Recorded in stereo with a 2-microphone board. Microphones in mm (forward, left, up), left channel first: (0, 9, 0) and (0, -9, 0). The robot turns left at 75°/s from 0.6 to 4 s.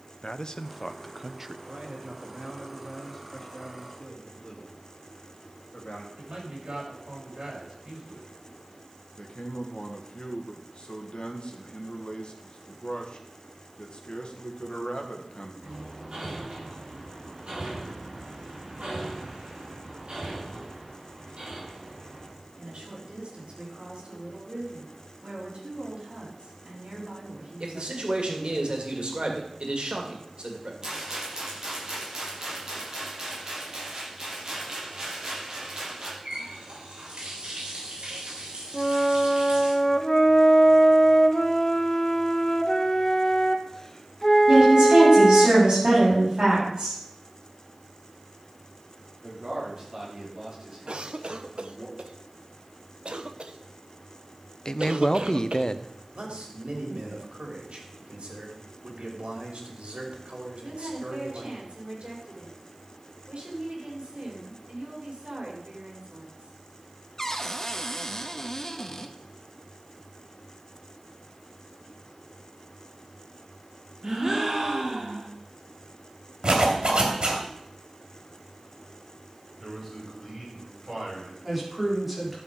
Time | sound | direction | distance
0.2 | a man speaking | 45° left | 0.7 m
1.7 | a man speaking | 75° right | 3 m
6.2 | a man speaking | 65° right (ahead or behind) | 5 m
9.2 | a man speaking | 60° left (ahead or behind) | 1.6 m
15.6 | hammering | 55° right (ahead or behind) | 8 m
22.6 | a woman speaking | 65° right (ahead or behind) | 4 m
27.6 | a man speaking | 60° right (ahead or behind) | 2.5 m
30.8 | a rattle | 35° right (ahead or behind) | 6.5 m
36.2 | a running tap | 65° right (ahead or behind) | 3.5 m
38.7 | a flute | 15° left (ahead or behind) | 0.8 m
44.5 | a woman speaking | 55° right (ahead or behind) | 7.5 m
49.2 | a man speaking | 40° right (ahead or behind) | 4.5 m
50.9 | a cough | 70° right (ahead or behind) | 1.1 m
54.6 | a man speaking | 45° left (ahead or behind) | 0.6 m
56.1 | a man speaking | 85° right | 3 m
60.6 | a woman speaking | 75° right (ahead or behind) | 4.5 m
67.2 | a cupboard door | 20° left (ahead or behind) | 0.9 m
74.0 | a gasp | 35° right (ahead or behind) | 2.0 m
76.4 | a zipper | 60° right (ahead or behind) | 2.5 m
79.6 | a man speaking | centre (ahead or behind) | 6 m
81.4 | a man speaking | 10° right (ahead or behind) | 3.5 m